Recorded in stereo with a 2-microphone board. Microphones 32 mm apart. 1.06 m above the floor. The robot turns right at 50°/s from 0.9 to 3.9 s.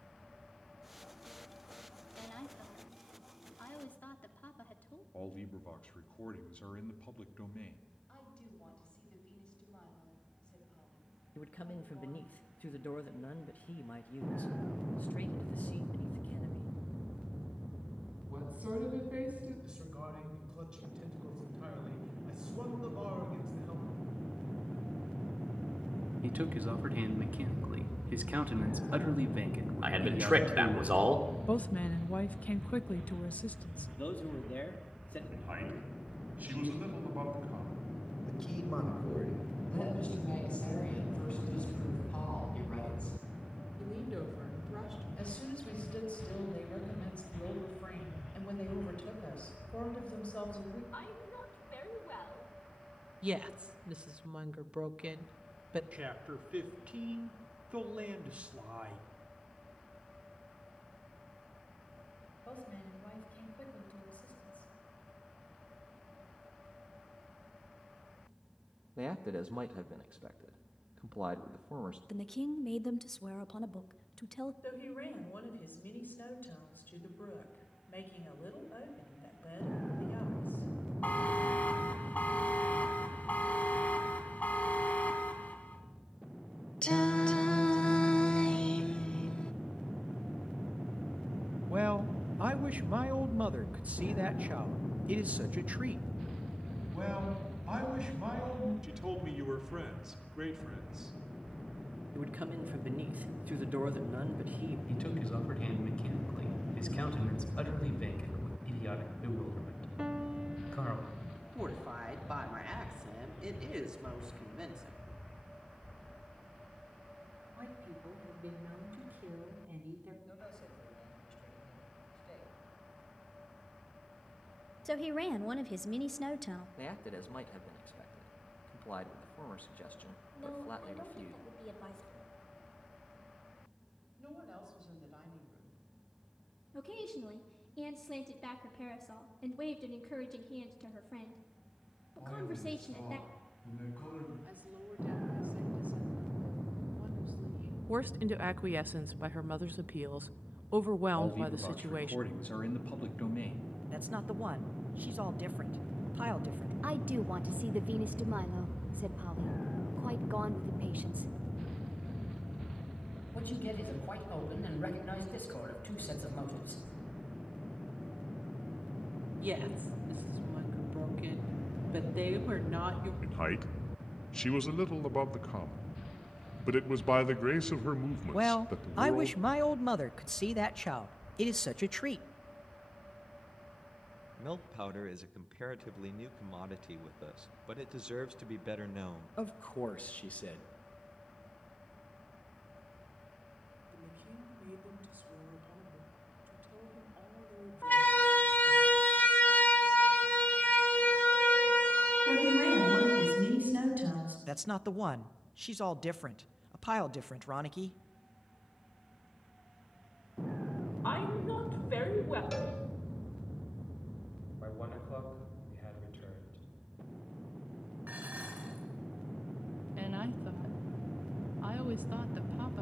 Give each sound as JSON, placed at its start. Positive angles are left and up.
{"t": 2.2, "sound": "a woman speaking", "side_deg": 25, "distance_m": 2.5}
{"t": 5.1, "sound": "a man speaking", "side_deg": 45, "distance_m": 1.9}
{"t": 8.1, "sound": "a woman speaking", "side_deg": 35, "distance_m": 6.5}
{"t": 11.3, "sound": "a man speaking", "side_deg": 60, "distance_m": 1.0}
{"t": 18.2, "sound": "a woman speaking", "side_deg": -50, "distance_m": 9.5}
{"t": 19.6, "sound": "a man speaking", "side_deg": -25, "distance_m": 4.5}
{"t": 26.2, "sound": "a man speaking", "side_deg": -65, "distance_m": 2.0}
{"t": 29.8, "sound": "a man speaking", "side_deg": -50, "distance_m": 3.0}
{"t": 31.5, "sound": "a woman speaking", "side_deg": 50, "distance_m": 0.8}
{"t": 34.0, "sound": "a man speaking", "side_deg": 60, "distance_m": 1.6}
{"t": 35.3, "sound": "a man speaking", "side_deg": -60, "distance_m": 7.0}
{"t": 38.3, "sound": "a man speaking", "side_deg": 20, "distance_m": 6.0}
{"t": 39.7, "sound": "a woman speaking", "side_deg": 50, "distance_m": 9.0}
{"t": 43.8, "sound": "a woman speaking", "side_deg": -10, "distance_m": 3.5}
{"t": 45.2, "sound": "a woman speaking", "side_deg": 45, "distance_m": 5.5}
{"t": 50.9, "sound": "a woman speaking", "side_deg": 70, "distance_m": 3.0}
{"t": 53.2, "sound": "a woman speaking", "side_deg": -40, "distance_m": 1.0}
{"t": 55.9, "sound": "a man speaking", "side_deg": -45, "distance_m": 2.0}
{"t": 62.5, "sound": "a woman speaking", "side_deg": 50, "distance_m": 6.5}
{"t": 69.0, "sound": "a man speaking", "side_deg": -45, "distance_m": 0.9}
{"t": 72.1, "sound": "a woman speaking", "side_deg": 10, "distance_m": 1.0}
{"t": 74.6, "sound": "a woman speaking", "side_deg": 85, "distance_m": 4.5}
{"t": 81.0, "sound": "a buzzer", "side_deg": 55, "distance_m": 2.5}
{"t": 86.8, "sound": "singing", "side_deg": 30, "distance_m": 0.9}
{"t": 91.7, "sound": "a man speaking", "side_deg": -50, "distance_m": 1.0}
{"t": 96.9, "sound": "a man speaking", "side_deg": -25, "distance_m": 8.5}
{"t": 98.8, "sound": "a man speaking", "side_deg": -20, "distance_m": 3.5}
{"t": 102.2, "sound": "a man speaking", "side_deg": -60, "distance_m": 2.0}
{"t": 104.9, "sound": "a man speaking", "side_deg": 35, "distance_m": 5.5}
{"t": 110.0, "sound": "a piano", "side_deg": -30, "distance_m": 0.7}
{"t": 111.5, "sound": "a woman speaking", "side_deg": -25, "distance_m": 3.0}
{"t": 117.5, "sound": "a woman speaking", "side_deg": -75, "distance_m": 3.5}
{"t": 120.3, "sound": "a man speaking", "side_deg": 20, "distance_m": 6.0}
{"t": 124.8, "sound": "a woman speaking", "side_deg": 10, "distance_m": 0.9}
{"t": 126.8, "sound": "a man speaking", "side_deg": 60, "distance_m": 1.4}
{"t": 130.3, "sound": "a woman speaking", "side_deg": 20, "distance_m": 4.5}
{"t": 134.2, "sound": "a woman speaking", "side_deg": -20, "distance_m": 7.0}
{"t": 136.7, "sound": "a woman speaking", "side_deg": 10, "distance_m": 1.7}
{"t": 142.2, "sound": "a man speaking", "side_deg": 55, "distance_m": 7.5}
{"t": 144.4, "sound": "a woman speaking", "side_deg": -65, "distance_m": 3.0}
{"t": 147.9, "sound": "a woman speaking", "side_deg": -80, "distance_m": 0.6}
{"t": 151.2, "sound": "a man speaking", "side_deg": 55, "distance_m": 2.0}
{"t": 153.9, "sound": "a man speaking", "side_deg": -60, "distance_m": 1.0}
{"t": 156.8, "sound": "a woman speaking", "side_deg": -60, "distance_m": 0.9}
{"t": 163.3, "sound": "a man speaking", "side_deg": 75, "distance_m": 5.5}
{"t": 169.4, "sound": "a woman speaking", "side_deg": -80, "distance_m": 2.5}
{"t": 173.2, "sound": "a man speaking", "side_deg": 20, "distance_m": 0.8}
{"t": 178.3, "sound": "a man speaking", "side_deg": 15, "distance_m": 0.5}
{"t": 184.4, "sound": "a man speaking", "side_deg": -25, "distance_m": 0.7}
{"t": 189.4, "sound": "a man speaking", "side_deg": 50, "distance_m": 1.1}
{"t": 193.9, "sound": "a woman speaking", "side_deg": -80, "distance_m": 3.0}
{"t": 197.8, "sound": "a siren", "side_deg": 75, "distance_m": 3.0}
{"t": 202.3, "sound": "a woman speaking", "side_deg": -65, "distance_m": 8.0}
{"t": 204.5, "sound": "a man speaking", "side_deg": -10, "distance_m": 0.6}
{"t": 211.0, "sound": "a woman speaking", "side_deg": 85, "distance_m": 4.0}
{"t": 212.5, "sound": "a cowbell", "side_deg": 5, "distance_m": 5.0}
{"t": 214.6, "sound": "a man speaking", "side_deg": 55, "distance_m": 6.5}
{"t": 218.1, "sound": "dishes clattering", "side_deg": -65, "distance_m": 7.5}
{"t": 220.0, "sound": "a woman speaking", "side_deg": -65, "distance_m": 1.0}